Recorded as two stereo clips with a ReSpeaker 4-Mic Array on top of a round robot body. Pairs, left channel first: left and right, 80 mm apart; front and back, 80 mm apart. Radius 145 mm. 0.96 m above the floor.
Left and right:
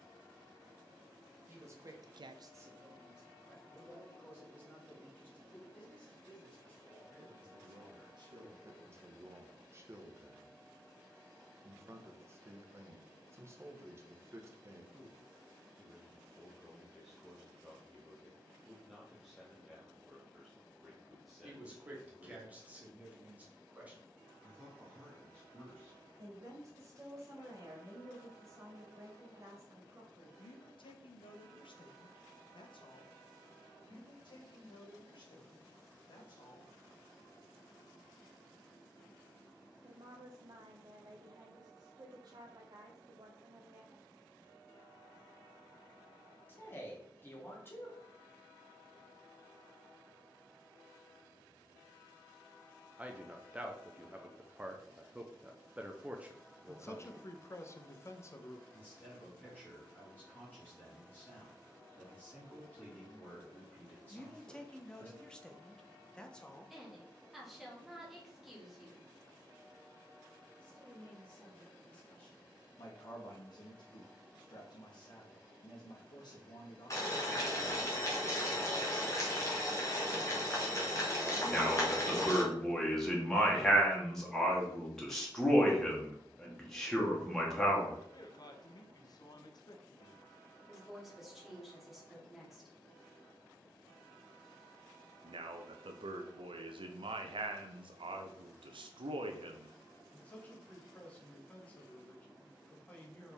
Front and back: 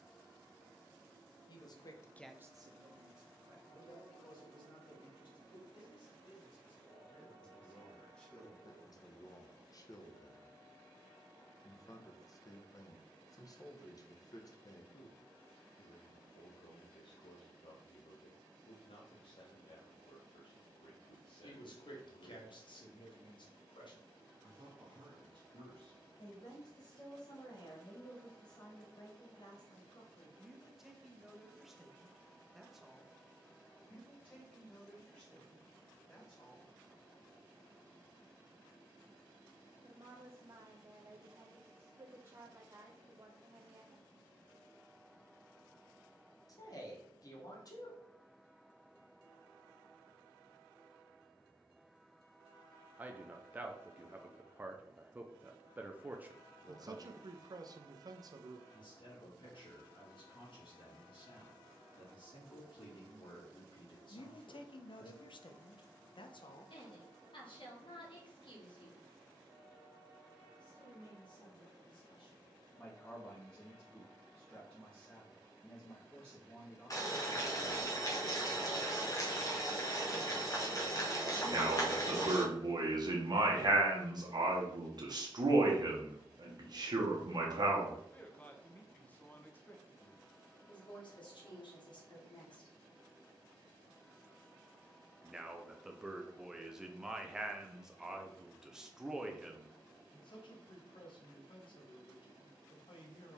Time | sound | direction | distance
1.5 | a man speaking | 30° right | 1.2 m
3.7 | a man speaking | 15° right | 1.9 m
5.7 | a man speaking | 15° left | 2.5 m
7.2 | a man speaking | 80° right | 2 m
8.6 | a man speaking | 35° right | 1.0 m
14.9 | a man speaking | straight ahead | 0.8 m
21.4 | a man speaking | 20° right | 1.5 m
24.4 | a man speaking | 160° right | 1.8 m
26.2 | a woman speaking | 35° right | 1.6 m
30.4 | a man speaking | 90° left | 0.8 m
33.8 | a man speaking | 65° left | 2.5 m
39.8 | a woman speaking | 125° right | 0.7 m
46.5 | a man speaking | 30° left | 1.5 m
53.0 | a man speaking | 140° right | 0.7 m
56.7 | a man speaking | 145° left | 0.7 m
58.7 | a man speaking | 20° left | 2 m
64.1 | a man speaking | 10° left | 0.6 m
66.7 | a woman speaking | straight ahead | 1.8 m
70.6 | a woman speaking | 15° left | 1.4 m
72.8 | a man speaking | 80° left | 1.1 m
76.9 | boiling | 40° left | 1.5 m
81.4 | a man speaking | 175° left | 1.3 m
88.1 | a man speaking | 65° left | 0.9 m
90.7 | a woman speaking | straight ahead | 1.8 m
95.2 | a man speaking | 100° right | 0.7 m
100.1 | a man speaking | 15° left | 1.3 m